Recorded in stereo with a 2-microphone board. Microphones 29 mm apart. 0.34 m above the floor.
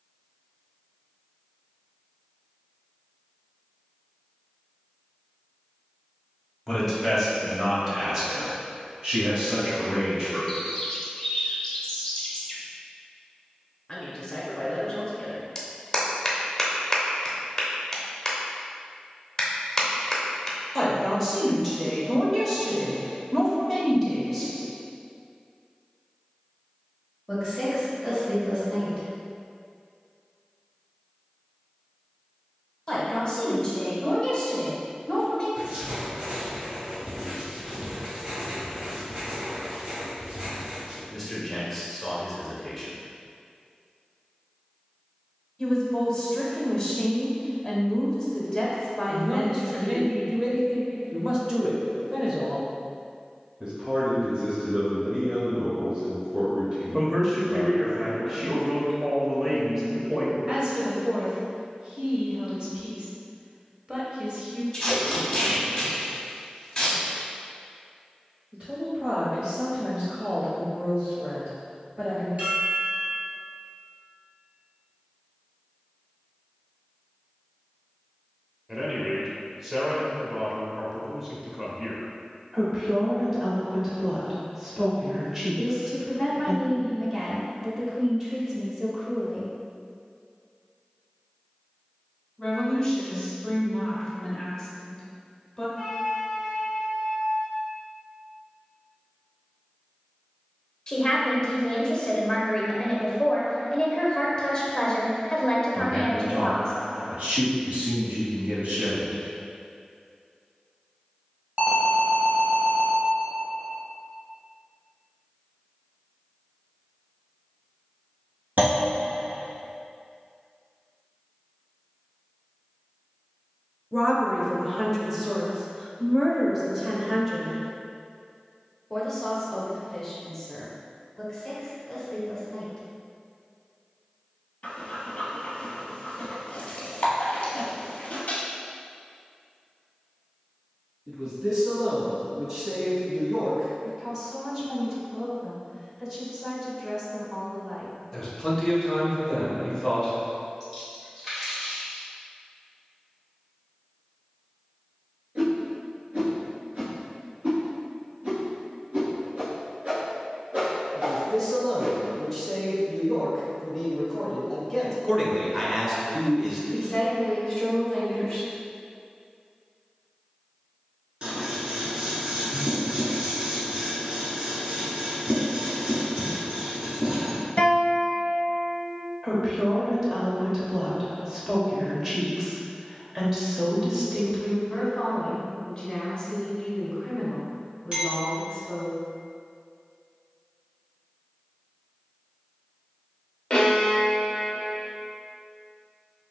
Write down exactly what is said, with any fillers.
But it's best not to ask her. She has such a range for I need to sanctify letters altogether. I have not seen you today, nor yesterday, nor for many days. Book six, A Sleepless Night. I have not seen you today, nor yesterday, nor for many... Mister Jenks saw his hesitation. He was both stricken with shame and moved to the depths by an immense relief. Can you do anything? You must do it. That is all. His party consisted of the many young nobles and court retainers. From her superior flattery, she overlooked all the ladies to the point of... As for the fourth, he held his peace, but his huge... The total product is sometimes called a gross rent, but economic... At any rate, Sarah and her daughter are proposing to come here. Her pure and eloquent blood spoke in her cheeks. It is to prevent my leaving him again that the Queen treats me so cruelly. Revolutions spring not from an accident, but... She had been deeply interested in Marguerite a minute before, and in her heart-touched pleasure had leapt upon the empty box. And shoot as soon as you can get a shell in. Robbery for the hundred swords, murders the ten hundred. Pour the sauce over the fish and serve. Book six, A Sleepless Night. It was this alone which saved New York. It cost so much money to clothe them that she decided to dress them all alike. There's plenty of time for them, he thought. It was this alone which saved New York from being recorded against. Accordingly, I asked who is... He said the external dangers. Her pure and eloquent blood spoke in her cheeks, and so distinctly... Her folly, which now seemed even criminal, was all exposed.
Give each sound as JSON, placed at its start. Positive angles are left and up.
{"t": 6.7, "sound": "a man speaking", "side_deg": 5, "distance_m": 1.6}
{"t": 10.5, "sound": "a bird", "side_deg": 25, "distance_m": 0.9}
{"t": 13.9, "sound": "a man speaking", "side_deg": 15, "distance_m": 0.9}
{"t": 15.6, "sound": "a clap", "side_deg": 20, "distance_m": 0.7}
{"t": 20.8, "sound": "a woman speaking", "side_deg": 0, "distance_m": 1.0}
{"t": 27.3, "sound": "a woman speaking", "side_deg": -20, "distance_m": 1.6}
{"t": 32.9, "sound": "a woman speaking", "side_deg": 25, "distance_m": 1.2}
{"t": 35.6, "sound": "writing", "side_deg": -35, "distance_m": 1.2}
{"t": 41.1, "sound": "a man speaking", "side_deg": 10, "distance_m": 1.0}
{"t": 45.6, "sound": "a woman speaking", "side_deg": 5, "distance_m": 0.9}
{"t": 49.1, "sound": "a man speaking", "side_deg": -20, "distance_m": 0.8}
{"t": 53.6, "sound": "a man speaking", "side_deg": -25, "distance_m": 1.1}
{"t": 56.9, "sound": "a man speaking", "side_deg": -15, "distance_m": 0.9}
{"t": 60.5, "sound": "a woman speaking", "side_deg": -30, "distance_m": 1.1}
{"t": 64.7, "sound": "tape being pulled", "side_deg": 20, "distance_m": 1.1}
{"t": 68.5, "sound": "a woman speaking", "side_deg": -40, "distance_m": 1.5}
{"t": 72.4, "sound": "a chime", "side_deg": -50, "distance_m": 1.4}
{"t": 78.7, "sound": "a man speaking", "side_deg": -15, "distance_m": 0.9}
{"t": 82.5, "sound": "a woman speaking", "side_deg": -10, "distance_m": 0.9}
{"t": 85.6, "sound": "a woman speaking", "side_deg": -15, "distance_m": 0.9}
{"t": 92.4, "sound": "a woman speaking", "side_deg": 20, "distance_m": 1.3}
{"t": 95.8, "sound": "a flute", "side_deg": -15, "distance_m": 1.0}
{"t": 100.9, "sound": "a woman speaking", "side_deg": 25, "distance_m": 0.9}
{"t": 105.7, "sound": "a man speaking", "side_deg": -55, "distance_m": 1.6}
{"t": 111.6, "sound": "an alarm", "side_deg": -55, "distance_m": 1.2}
{"t": 118.6, "sound": "a clunk", "side_deg": -70, "distance_m": 1.6}
{"t": 123.9, "sound": "a woman speaking", "side_deg": -10, "distance_m": 0.9}
{"t": 128.9, "sound": "a woman speaking", "side_deg": 15, "distance_m": 0.8}
{"t": 131.2, "sound": "a woman speaking", "side_deg": 20, "distance_m": 1.2}
{"t": 134.6, "sound": "breathing", "side_deg": 50, "distance_m": 1.1}
{"t": 141.1, "sound": "a man speaking", "side_deg": -10, "distance_m": 1.9}
{"t": 143.8, "sound": "a woman speaking", "side_deg": -20, "distance_m": 1.0}
{"t": 148.1, "sound": "a man speaking", "side_deg": 15, "distance_m": 1.1}
{"t": 150.6, "sound": "a splash", "side_deg": -5, "distance_m": 1.5}
{"t": 155.3, "sound": "a whoosh", "side_deg": -70, "distance_m": 1.7}
{"t": 160.9, "sound": "a man speaking", "side_deg": 0, "distance_m": 1.2}
{"t": 165.0, "sound": "a man speaking", "side_deg": -15, "distance_m": 0.8}
{"t": 166.7, "sound": "a woman speaking", "side_deg": 15, "distance_m": 1.1}
{"t": 171.2, "sound": "scissors", "side_deg": -35, "distance_m": 0.9}
{"t": 177.6, "sound": "a guitar", "side_deg": 45, "distance_m": 0.9}
{"t": 179.2, "sound": "a woman speaking", "side_deg": -15, "distance_m": 1.0}
{"t": 184.7, "sound": "a woman speaking", "side_deg": 30, "distance_m": 1.0}
{"t": 187.9, "sound": "a clink", "side_deg": -35, "distance_m": 1.5}
{"t": 193.5, "sound": "a violin", "side_deg": 25, "distance_m": 1.0}